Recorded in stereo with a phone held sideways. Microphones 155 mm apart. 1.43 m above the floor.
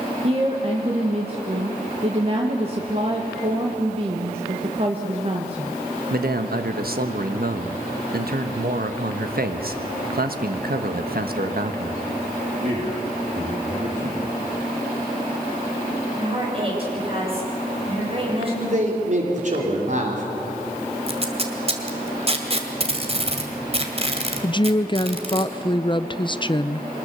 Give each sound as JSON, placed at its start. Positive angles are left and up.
{"t": 0.2, "sound": "a woman speaking", "side_deg": -40, "distance_m": 1.5}
{"t": 6.1, "sound": "a man speaking", "side_deg": -75, "distance_m": 1.3}
{"t": 12.6, "sound": "a man speaking", "side_deg": -50, "distance_m": 3.5}
{"t": 16.2, "sound": "a woman speaking", "side_deg": -35, "distance_m": 7.5}
{"t": 18.6, "sound": "a man speaking", "side_deg": -50, "distance_m": 3.5}
{"t": 21.1, "sound": "tape being pulled", "side_deg": -40, "distance_m": 2.0}
{"t": 24.4, "sound": "a woman speaking", "side_deg": 30, "distance_m": 0.7}